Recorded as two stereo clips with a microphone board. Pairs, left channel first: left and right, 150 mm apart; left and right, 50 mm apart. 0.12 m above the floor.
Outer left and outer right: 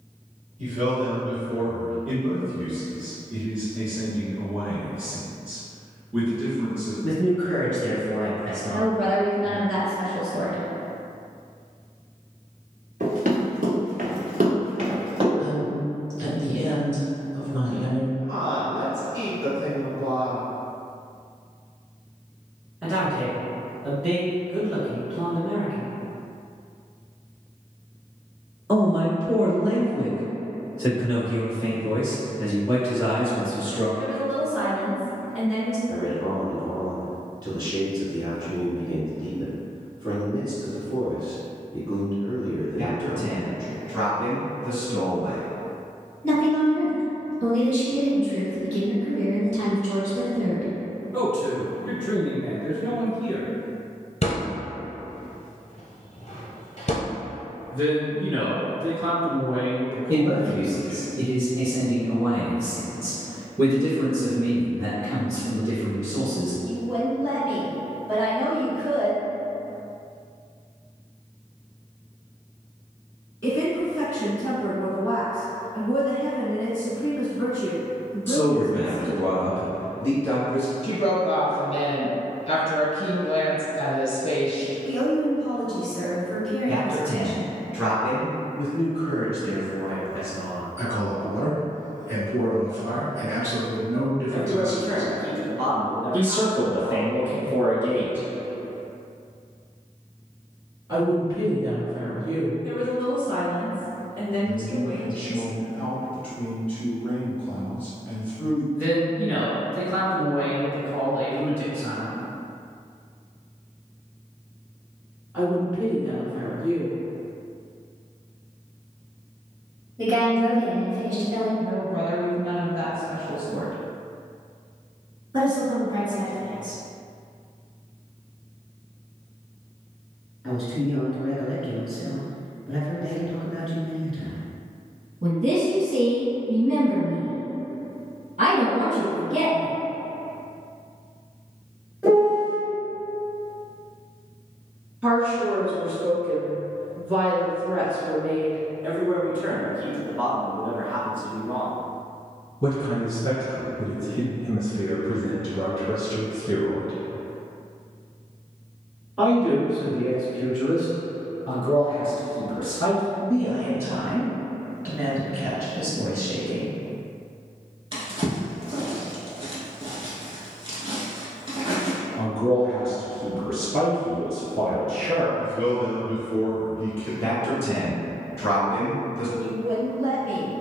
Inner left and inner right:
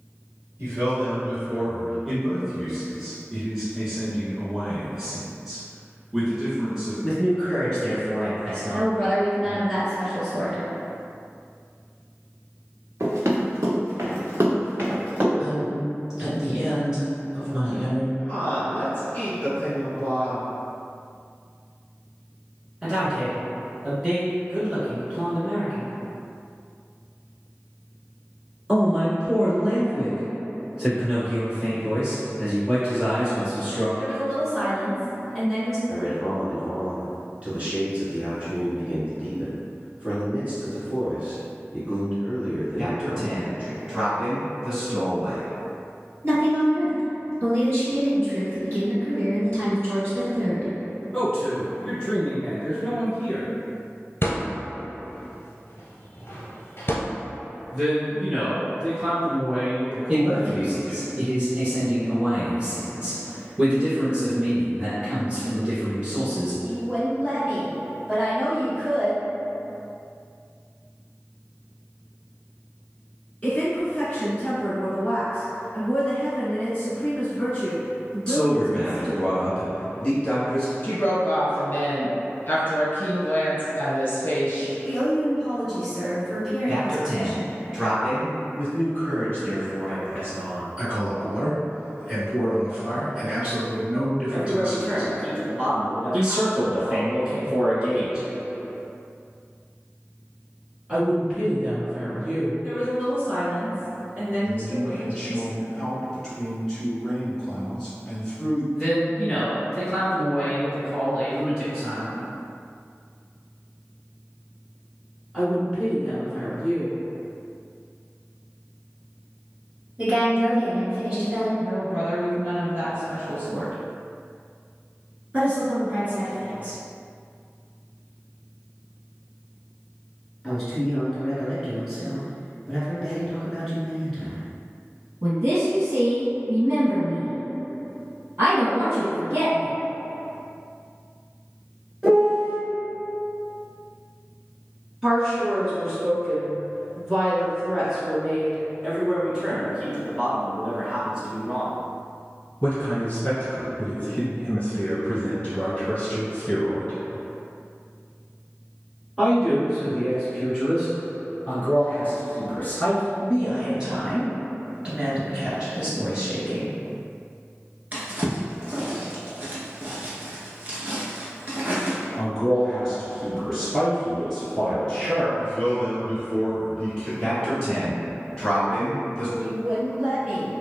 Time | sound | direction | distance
0.6 | a man speaking | 55° right (ahead or behind) | 1.6 m
2.0 | a man speaking | 10° right (ahead or behind) | 1.1 m
7.0 | a man speaking | 10° left (ahead or behind) | 1.4 m
8.7 | a woman speaking | centre (ahead or behind) | 1.4 m
13.0 | running footsteps | 65° right (ahead or behind) | 1.1 m
15.4 | a woman speaking | 15° right (ahead or behind) | 2.0 m
18.2 | a woman speaking | 25° left (ahead or behind) | 1.4 m
22.8 | a man speaking | 5° right (ahead or behind) | 1.1 m
28.7 | a man speaking | 20° right (ahead or behind) | 1.4 m
34.0 | a woman speaking | 5° right (ahead or behind) | 1.6 m
35.9 | a man speaking | 30° right (ahead or behind) | 1.2 m
42.8 | a man speaking | 15° right (ahead or behind) | 1.7 m
46.2 | a woman speaking | 55° right (ahead or behind) | 1.8 m
51.1 | a man speaking | 15° left (ahead or behind) | 1.2 m
54.2 | a thud | 50° left (ahead or behind) | 1.0 m
57.7 | a man speaking | 20° right (ahead or behind) | 1.7 m
60.1 | a man speaking | 20° right (ahead or behind) | 1.6 m
66.6 | a woman speaking | 25° right (ahead or behind) | 1.9 m
73.4 | a woman speaking | 15° left (ahead or behind) | 1.5 m
78.3 | a man speaking | 15° left (ahead or behind) | 1.2 m
80.8 | a woman speaking | 40° left (ahead or behind) | 1.4 m
84.8 | a woman speaking | 5° left (ahead or behind) | 1.0 m
86.7 | a man speaking | 10° right (ahead or behind) | 1.6 m
88.6 | a man speaking | 45° right (ahead or behind) | 1.9 m
90.8 | a man speaking | 20° right (ahead or behind) | 1.1 m
94.3 | a man speaking | 20° left (ahead or behind) | 1.4 m
96.1 | a man speaking | 15° right (ahead or behind) | 1.1 m
100.9 | a woman speaking | 25° right (ahead or behind) | 1.9 m
102.6 | a woman speaking | 35° right (ahead or behind) | 1.6 m
104.4 | a man speaking | 10° left (ahead or behind) | 1.2 m
108.7 | a man speaking | 10° right (ahead or behind) | 1.9 m
115.3 | a woman speaking | 10° right (ahead or behind) | 1.4 m
120.0 | a woman speaking | 25° right (ahead or behind) | 1.6 m
121.6 | a woman speaking | 35° right (ahead or behind) | 1.6 m
125.3 | a woman speaking | 30° right (ahead or behind) | 1.7 m
130.4 | a man speaking | centre (ahead or behind) | 1.3 m
135.2 | a woman speaking | 55° right (ahead or behind) | 1.9 m
142.0 | a piano | 10° right (ahead or behind) | 1.4 m
145.0 | a woman speaking | 10° right (ahead or behind) | 1.4 m
148.8 | a man speaking | 10° right (ahead or behind) | 1.1 m
152.6 | a man speaking | 25° left (ahead or behind) | 1.6 m
159.2 | a man speaking | 5° right (ahead or behind) | 1.6 m
161.5 | a man speaking | 35° left (ahead or behind) | 1.3 m
163.2 | a woman speaking | 20° right (ahead or behind) | 1.9 m
167.9 | a drawer | 40° right (ahead or behind) | 0.8 m
172.2 | a man speaking | centre (ahead or behind) | 1.9 m
175.4 | a man speaking | 15° left (ahead or behind) | 1.1 m
177.2 | a man speaking | 20° left (ahead or behind) | 1.3 m
179.4 | a woman speaking | 20° right (ahead or behind) | 1.2 m